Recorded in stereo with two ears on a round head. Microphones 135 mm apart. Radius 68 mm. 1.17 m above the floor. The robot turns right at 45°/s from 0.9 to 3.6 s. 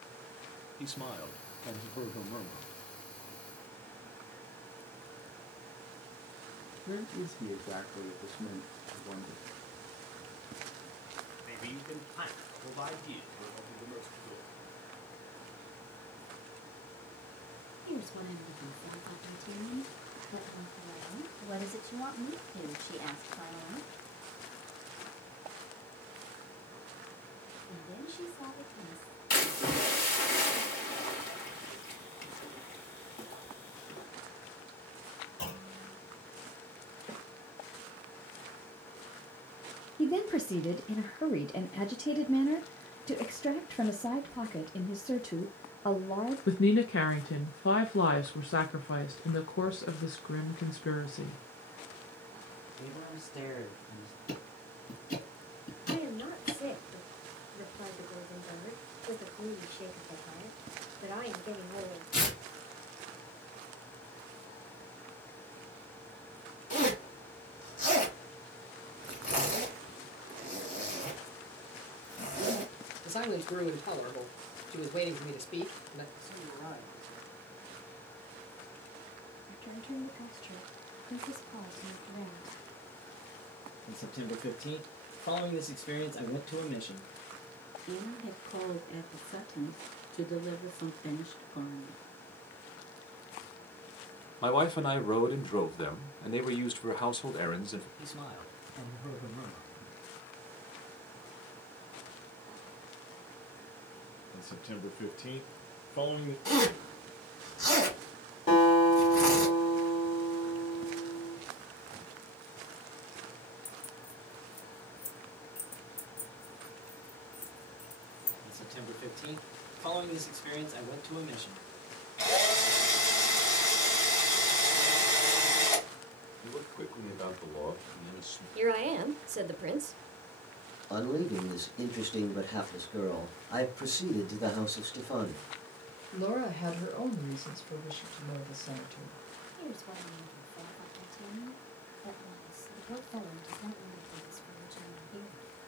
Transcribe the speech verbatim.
He smiled at his Virgo murmur. Where is he exactly at this minute, I wonder? Maybe you can plant a couple of ideas for helping the most good. Here's what I'm looking for, Doctor Tiernan. But, well, what is it you want me to do? She asked finally. And then she saw the kiss. He then proceeded, in a hurried and agitated manner, to extract from a side pocket in his surtout a large... With Nina Carrington, five lives were sacrificed in the course of this grim conspiracy. Abraham stared. I am not sick, replied the golden bird, with a gloomy shake of the head, but I am getting old. The silence grew intolerable. She was waiting for me to speak, but so were I. After entering the pasture, Princess paused and looked around. On September fifteenth, following this experience, I went to a mission. Ina had called at the Suttons to deliver some finished garment. My wife and I rode and drove them, and they were used for household errands and... He smiled, and heard her murmur. On September fifteenth, following the... On September fifteenth, following this experience, I went to a mission. You look quickly about the law. Here I am, said the prince. On leaving this interesting but hapless girl, I proceeded to the house of Stefani. Laura had her own reasons for wishing to know the senator. Here's what I'm looking for, Doctor Tiernan. At last, the poor fellow does not want to take this for a general hearing.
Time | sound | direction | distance
0.8 | a man speaking | 5° right | 0.8 m
6.9 | a man speaking | 25° left (ahead or behind) | 1.2 m
11.5 | a man speaking | 20° left (ahead or behind) | 3.5 m
17.9 | a woman speaking | 70° left (ahead or behind) | 1.4 m
20.8 | a woman speaking | 15° left (ahead or behind) | 1.6 m
27.7 | a woman speaking | 50° left (ahead or behind) | 3.5 m
29.3 | a splash | 65° left (ahead or behind) | 2 m
35.4 | a clunk | 55° left (ahead or behind) | 2 m
37.1 | a snare drum | 50° left (ahead or behind) | 3.5 m
40.0 | a woman speaking | 25° left (ahead or behind) | 0.7 m
46.5 | a woman speaking | 85° left | 0.5 m
52.8 | a man speaking | 55° left (ahead or behind) | 4 m
54.3 | ticking | 65° left (ahead or behind) | 3 m
55.9 | a woman speaking | 45° left (ahead or behind) | 3 m
62.1 | tearing paper | 60° left (ahead or behind) | 2.5 m
66.7 | a zipper | 55° left (ahead or behind) | 2.5 m
73.0 | a man speaking | 35° left (ahead or behind) | 1.1 m
76.1 | a man speaking | 30° left (ahead or behind) | 4.5 m
79.5 | a woman speaking | 30° left (ahead or behind) | 3 m
83.9 | a man speaking | 55° left (ahead or behind) | 0.8 m
87.9 | a woman speaking | 40° left (ahead or behind) | 1.8 m
94.4 | a man speaking | 30° left (ahead or behind) | 0.9 m
98.0 | a man speaking | 30° left (ahead or behind) | 3.5 m
104.3 | a man speaking | 55° left (ahead or behind) | 0.7 m
106.5 | a zipper | 30° left (ahead or behind) | 4.5 m
108.5 | a guitar | 40° left (ahead or behind) | 4 m
113.7 | keys jangling | 65° left (ahead or behind) | 1.7 m
118.4 | a man speaking | 25° left (ahead or behind) | 4.5 m
122.2 | a drill | 20° left (ahead or behind) | 2 m
126.4 | a man speaking | 30° left (ahead or behind) | 1.8 m
128.6 | a woman speaking | 45° right (ahead or behind) | 0.7 m
130.9 | a man speaking | 20° left (ahead or behind) | 1.7 m
136.1 | a woman speaking | 50° left (ahead or behind) | 1.5 m
139.6 | a woman speaking | 25° left (ahead or behind) | 2 m